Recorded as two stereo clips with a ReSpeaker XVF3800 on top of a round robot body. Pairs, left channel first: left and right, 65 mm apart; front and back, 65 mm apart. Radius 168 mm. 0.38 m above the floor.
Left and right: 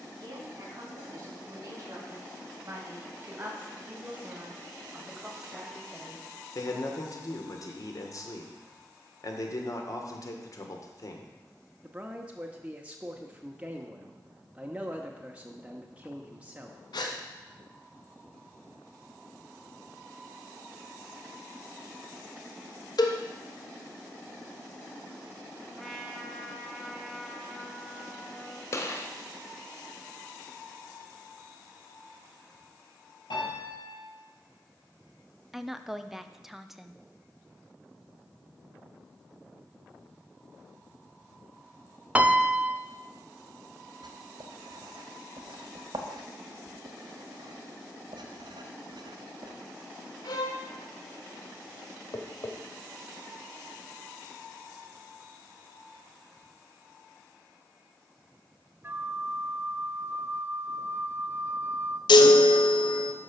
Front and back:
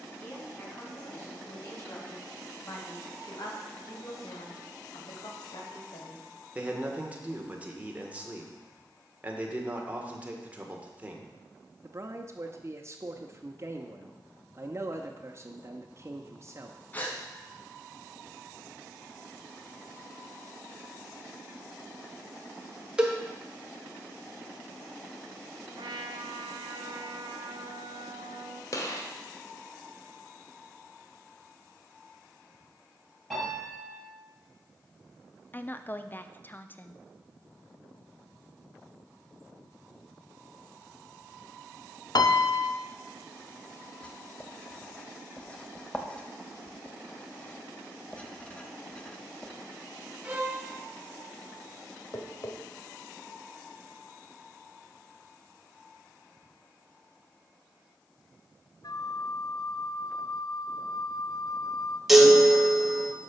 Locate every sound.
0.2 s a woman speaking: 50° right, 4.5 m; by 6.3 s 10° left, 2.5 m
6.5 s a man speaking: 115° left, 1.8 m
11.8 s a man speaking: 155° right, 1.0 m
16.9 s a gasp: 70° left, 0.8 m
23.0 s a cowbell: 105° left, 1.2 m
25.8 s a trumpet: straight behind, 0.6 m
28.7 s a gunshot: 40° left, 1.3 m
33.3 s a piano: 90° left, 5 m
35.5 s a woman speaking: 10° right, 0.8 m
42.1 s a piano: 20° right, 0.7 m
44.0 s writing: 75° right, 0.9 m
50.2 s a violin: 110° left, 1.1 m
52.1 s tapping: 50° left, 1.1 m
58.8 s a flute: 30° right, 0.6 m
62.1 s a chime: 95° left, 0.5 m